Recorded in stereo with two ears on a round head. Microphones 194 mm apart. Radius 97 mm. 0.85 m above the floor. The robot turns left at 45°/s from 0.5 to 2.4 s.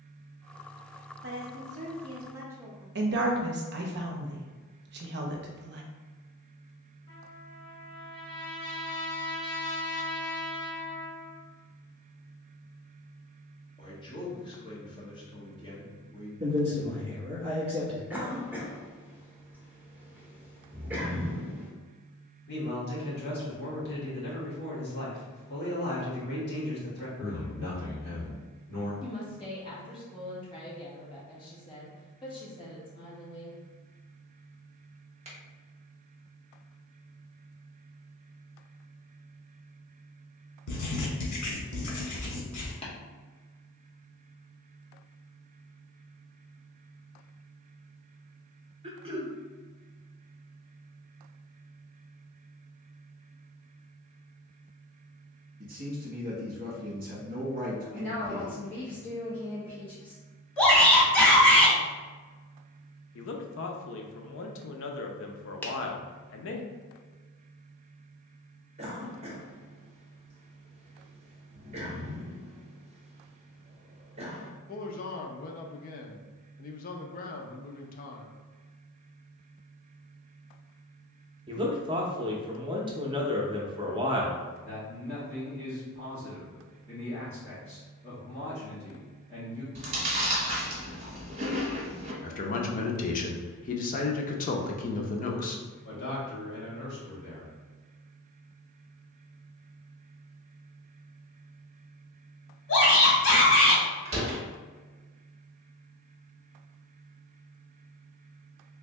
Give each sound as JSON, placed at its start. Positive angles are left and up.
{"t": 1.2, "sound": "a woman speaking", "azimuth_deg": -110, "distance_m": 1.0}
{"t": 3.0, "sound": "a woman speaking", "side_deg": -50, "distance_m": 0.7}
{"t": 7.1, "sound": "a trumpet", "side_deg": 25, "distance_m": 1.4}
{"t": 13.8, "sound": "a man speaking", "side_deg": 20, "distance_m": 1.1}
{"t": 16.4, "sound": "a man speaking", "side_deg": -40, "distance_m": 1.4}
{"t": 18.1, "sound": "a cough", "side_deg": -10, "distance_m": 0.6}
{"t": 22.5, "sound": "a man speaking", "side_deg": 50, "distance_m": 1.8}
{"t": 27.2, "sound": "a man speaking", "side_deg": 40, "distance_m": 2.0}
{"t": 29.0, "sound": "a woman speaking", "side_deg": 25, "distance_m": 1.3}
{"t": 35.2, "sound": "a finger snap", "side_deg": -35, "distance_m": 1.1}
{"t": 40.7, "sound": "writing", "side_deg": 75, "distance_m": 1.3}
{"t": 42.8, "sound": "tapping", "side_deg": 25, "distance_m": 0.9}
{"t": 48.8, "sound": "throat clearing", "side_deg": -25, "distance_m": 0.6}
{"t": 55.6, "sound": "a man speaking", "side_deg": -40, "distance_m": 1.3}
{"t": 58.0, "sound": "a woman speaking", "side_deg": 5, "distance_m": 0.9}
{"t": 60.6, "sound": "a shout", "side_deg": 5, "distance_m": 1.0}
{"t": 63.1, "sound": "a man speaking", "side_deg": 60, "distance_m": 0.6}
{"t": 65.6, "sound": "a finger snap", "side_deg": 10, "distance_m": 0.5}
{"t": 68.8, "sound": "a cough", "side_deg": -30, "distance_m": 0.9}
{"t": 74.7, "sound": "a man speaking", "side_deg": 40, "distance_m": 0.5}
{"t": 81.5, "sound": "a man speaking", "side_deg": -20, "distance_m": 0.6}
{"t": 84.6, "sound": "a man speaking", "side_deg": 35, "distance_m": 1.8}
{"t": 89.8, "sound": "chewing", "side_deg": -30, "distance_m": 1.3}
{"t": 92.2, "sound": "a man speaking", "side_deg": 40, "distance_m": 0.6}
{"t": 95.8, "sound": "a man speaking", "side_deg": 55, "distance_m": 1.7}
{"t": 102.7, "sound": "a shout", "side_deg": 75, "distance_m": 1.7}
{"t": 104.0, "sound": "a door slam", "side_deg": -30, "distance_m": 1.0}